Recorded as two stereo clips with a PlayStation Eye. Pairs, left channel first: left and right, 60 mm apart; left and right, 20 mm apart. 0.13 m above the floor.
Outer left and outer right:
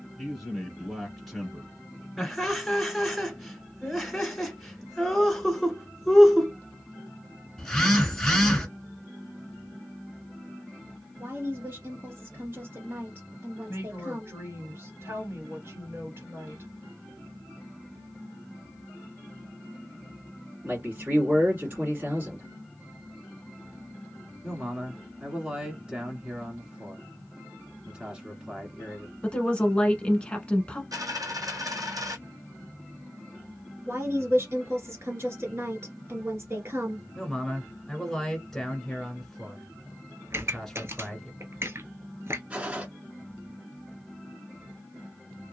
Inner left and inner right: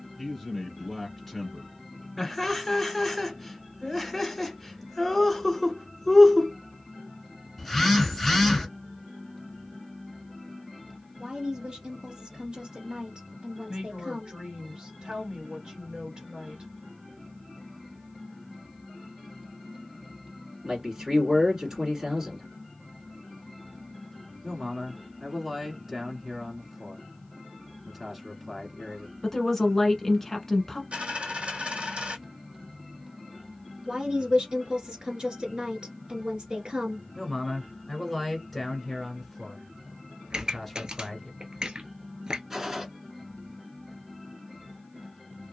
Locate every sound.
0.2 s a man speaking: centre (ahead or behind), 1.6 m
2.2 s laughter: centre (ahead or behind), 1.3 m
7.6 s a phone buzzing: 10° left (ahead or behind), 1.3 m
11.2 s a woman speaking: 35° right (ahead or behind), 1.8 m
13.7 s a woman speaking: 45° right (ahead or behind), 2 m
20.6 s a man speaking: 30° right (ahead or behind), 1.9 m
24.4 s a man speaking: 15° right (ahead or behind), 1.3 m
29.2 s a woman speaking: 20° left (ahead or behind), 1.0 m
30.9 s a dropped coin: 80° right, 1.3 m
33.9 s a woman speaking: 45° right (ahead or behind), 1.8 m
37.1 s a man speaking: 5° left (ahead or behind), 1.3 m
40.3 s a pop: 45° right (ahead or behind), 0.7 m
42.5 s a gunshot: 25° right (ahead or behind), 0.9 m